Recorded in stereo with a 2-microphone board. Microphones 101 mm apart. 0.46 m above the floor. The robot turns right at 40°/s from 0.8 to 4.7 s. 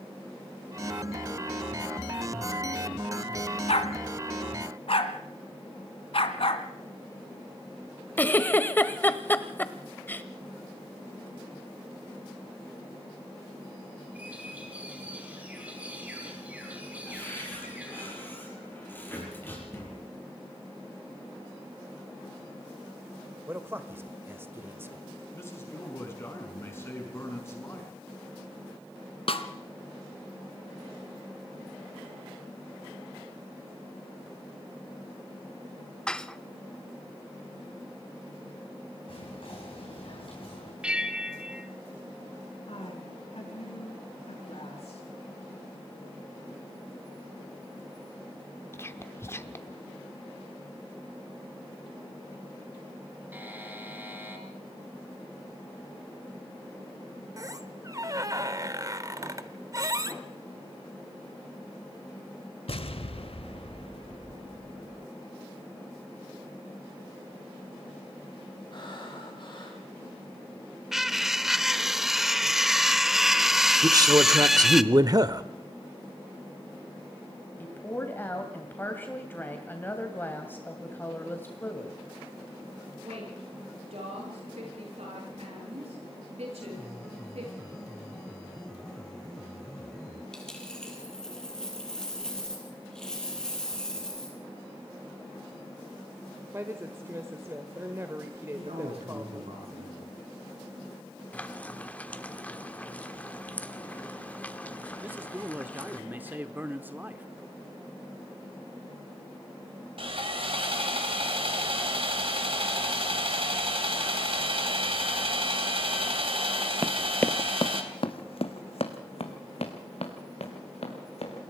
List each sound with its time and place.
3.7 s a dog barking: 75° left (ahead or behind), 1.5 m; by 6.7 s 65° left (ahead or behind), 1.5 m
8.2 s a giggle: 20° left (ahead or behind), 1.0 m
14.2 s a bird: 15° right (ahead or behind), 5 m
17.1 s a cupboard door: 20° left (ahead or behind), 7 m
23.5 s a man speaking: 20° right (ahead or behind), 1.5 m
25.3 s a man speaking: 25° left (ahead or behind), 5.5 m
29.3 s a snare drum: 65° left (ahead or behind), 1.4 m
36.1 s dishes clattering: 10° left (ahead or behind), 0.6 m
39.1 s whispering: 55° left (ahead or behind), 3.5 m
40.8 s a bell: 10° right (ahead or behind), 1.4 m
42.7 s a woman speaking: 75° left (ahead or behind), 6.5 m
48.7 s whispering: 25° left (ahead or behind), 1.1 m
53.3 s a buzzer: 15° right (ahead or behind), 2.5 m
57.4 s a squeak: 35° right (ahead or behind), 1.0 m
62.7 s an explosion: 65° left (ahead or behind), 0.9 m
68.7 s breathing: 50° left (ahead or behind), 5.5 m
70.9 s cutlery clinking: 5° right (ahead or behind), 0.7 m
73.8 s a man speaking: 40° right (ahead or behind), 1.0 m
77.6 s a woman speaking: 20° left (ahead or behind), 2 m
83.0 s a woman speaking: 85° right, 9 m
86.6 s a piano: 5° left (ahead or behind), 1.8 m
90.3 s a dropped coin: 5° left (ahead or behind), 4.5 m
96.5 s a woman speaking: 25° right (ahead or behind), 1.4 m
98.5 s a man speaking: 70° right (ahead or behind), 7.5 m
101.3 s frying: 15° left (ahead or behind), 1.2 m
105.0 s a man speaking: 20° right (ahead or behind), 0.9 m
110.0 s sawing: 60° right (ahead or behind), 2.5 m
116.8 s running footsteps: 20° right (ahead or behind), 0.6 m; by 121.4 s 80° left, 4.5 m